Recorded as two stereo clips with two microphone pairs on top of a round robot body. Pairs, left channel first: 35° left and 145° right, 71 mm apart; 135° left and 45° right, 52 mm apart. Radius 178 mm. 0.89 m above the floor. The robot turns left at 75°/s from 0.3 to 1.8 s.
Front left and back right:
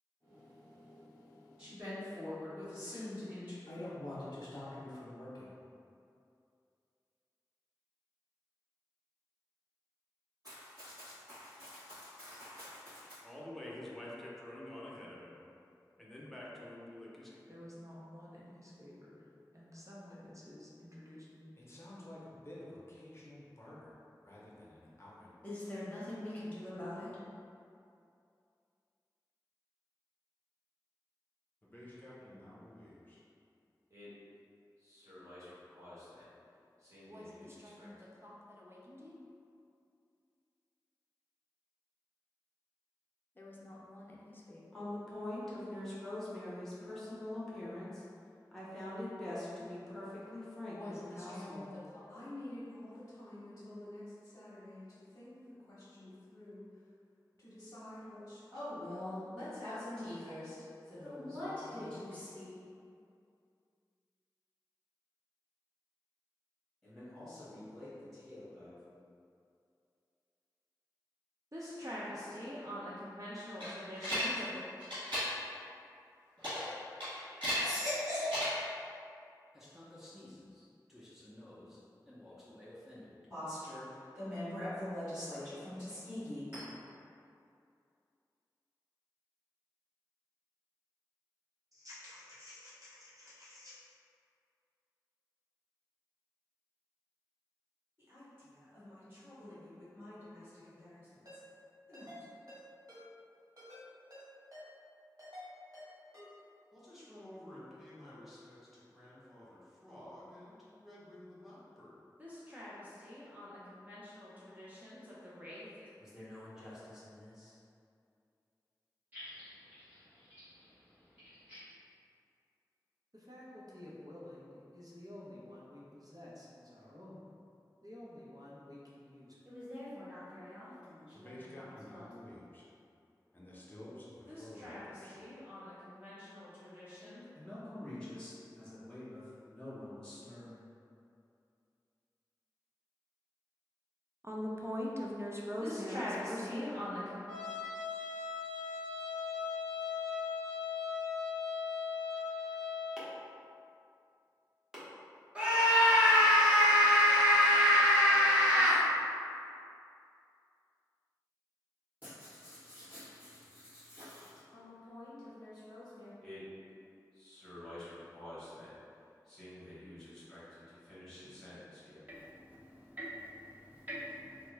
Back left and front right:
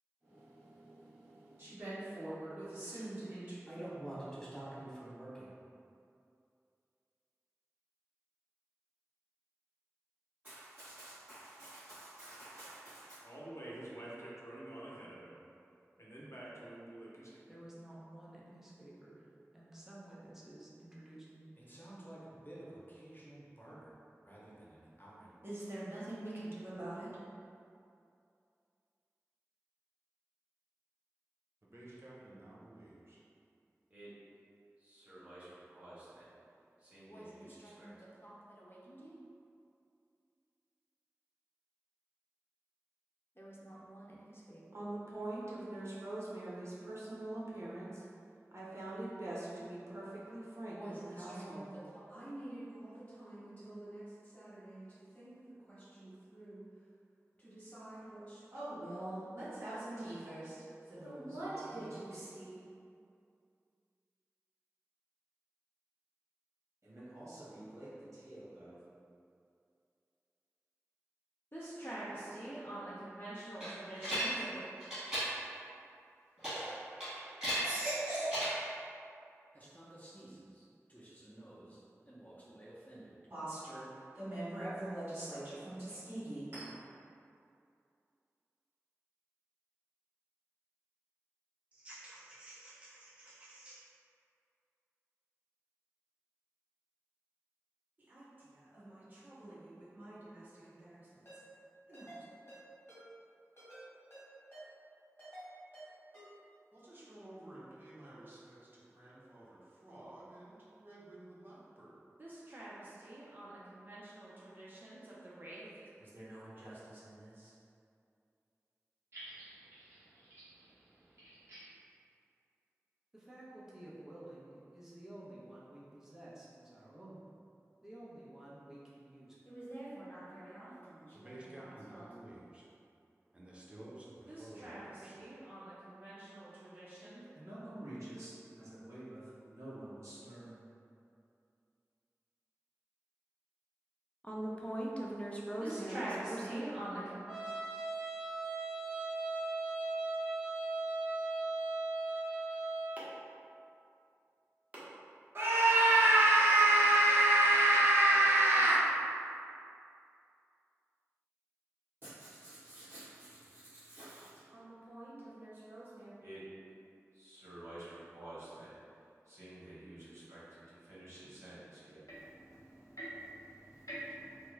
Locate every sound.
1.6 s a woman speaking: 75° right, 1.7 m; by 3.6 s 90° right, 1.7 m
3.7 s a man speaking: 65° left, 0.8 m
10.4 s running footsteps: 100° right, 1.4 m; by 13.1 s 55° right, 2.5 m
13.2 s a man speaking: 125° left, 0.7 m
17.5 s a woman speaking: 125° right, 0.8 m
21.6 s a man speaking: 90° left, 0.8 m
25.4 s a woman speaking: 45° right, 1.1 m
31.6 s a man speaking: 35° right, 0.9 m
33.9 s a man speaking: 110° right, 1.3 m
37.0 s a woman speaking: 175° left, 0.8 m
43.4 s a woman speaking: 100° left, 0.7 m
44.7 s a woman speaking: 60° right, 1.0 m
50.7 s a woman speaking: 85° left, 1.1 m
52.1 s a woman speaking: 70° left, 0.7 m
58.5 s a woman speaking: 60° right, 1.9 m
61.0 s a woman speaking: 50° right, 2.0 m
66.8 s a man speaking: 60° right, 1.6 m
71.5 s a woman speaking: straight behind, 0.5 m
73.6 s a dropped coin: 130° right, 1.5 m
77.6 s a baby crying: 110° right, 1.4 m
79.5 s a man speaking: 160° left, 0.8 m
83.3 s a woman speaking: 80° right, 1.8 m
86.5 s a clink: 95° right, 1.9 m
91.7 s scissors: 110° right, 0.8 m
98.0 s a woman speaking: 100° right, 1.6 m
101.2 s a ringtone: 175° left, 1.3 m
106.7 s a man speaking: 70° right, 1.1 m
112.2 s a woman speaking: 90° right, 0.6 m
116.0 s a man speaking: 80° right, 1.4 m
119.1 s keys jangling: 80° right, 1.1 m
123.1 s a man speaking: 125° right, 0.8 m
129.4 s a woman speaking: 165° left, 1.0 m
131.1 s a man speaking: 25° right, 0.7 m
134.3 s a woman speaking: 95° right, 1.6 m
137.3 s a man speaking: 50° right, 1.8 m
144.2 s a woman speaking: 160° right, 0.6 m
145.6 s a woman speaking: 120° right, 1.5 m
147.3 s a trumpet: 175° left, 0.8 m
153.0 s chopping: 85° right, 1.1 m
155.3 s a scream: 80° right, 0.9 m
162.0 s writing: 85° right, 1.9 m
164.5 s a woman speaking: 15° right, 0.6 m
166.2 s a man speaking: 55° right, 1.6 m
172.1 s ticking: 150° left, 0.6 m